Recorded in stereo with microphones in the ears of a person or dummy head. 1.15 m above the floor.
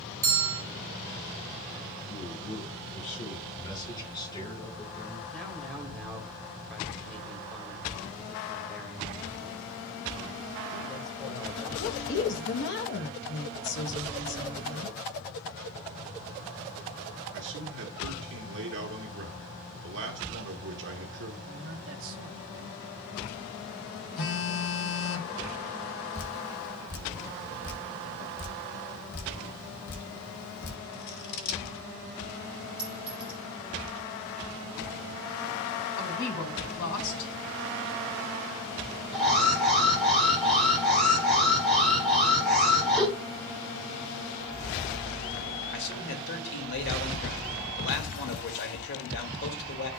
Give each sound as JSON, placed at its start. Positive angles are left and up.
{"t": 0.2, "sound": "a bell", "side_deg": -15, "distance_m": 0.8}
{"t": 2.1, "sound": "a man speaking", "side_deg": 45, "distance_m": 5.0}
{"t": 3.5, "sound": "a man speaking", "side_deg": 20, "distance_m": 4.5}
{"t": 5.3, "sound": "a man speaking", "side_deg": 5, "distance_m": 1.9}
{"t": 11.8, "sound": "a woman speaking", "side_deg": 55, "distance_m": 0.9}
{"t": 17.3, "sound": "a man speaking", "side_deg": -65, "distance_m": 1.7}
{"t": 21.5, "sound": "a man speaking", "side_deg": -75, "distance_m": 1.4}
{"t": 24.2, "sound": "a phone buzzing", "side_deg": 75, "distance_m": 1.3}
{"t": 26.1, "sound": "dripping", "side_deg": 70, "distance_m": 1.4}
{"t": 30.9, "sound": "scissors", "side_deg": 55, "distance_m": 0.7}
{"t": 32.8, "sound": "a clink", "side_deg": -10, "distance_m": 3.0}
{"t": 36.0, "sound": "a woman speaking", "side_deg": 65, "distance_m": 2.5}
{"t": 39.1, "sound": "an alarm", "side_deg": 0, "distance_m": 2.5}
{"t": 45.7, "sound": "a man speaking", "side_deg": 60, "distance_m": 2.0}